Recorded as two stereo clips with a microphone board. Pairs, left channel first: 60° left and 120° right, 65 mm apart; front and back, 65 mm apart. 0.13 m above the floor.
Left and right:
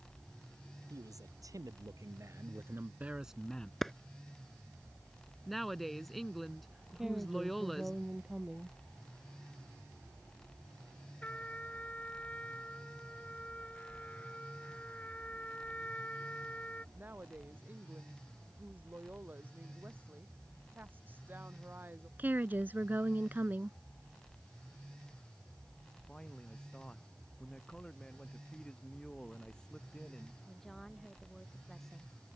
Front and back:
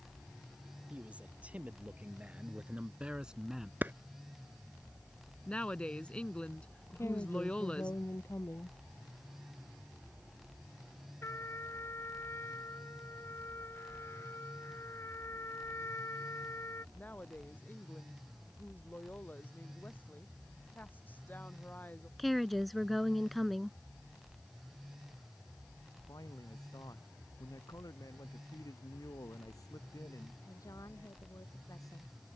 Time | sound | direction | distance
0.9 | a man speaking | 110° right | ?
3.8 | a clap | 145° left | ?
5.5 | a woman speaking | 25° right | ?
7.0 | a woman speaking | 40° right | ?
11.2 | a trumpet | straight ahead | ?
16.9 | a woman speaking | 60° right | ?
22.2 | a woman speaking | 90° right | ?
26.1 | a man speaking | 20° right | ?
30.5 | a woman speaking | 25° right | ?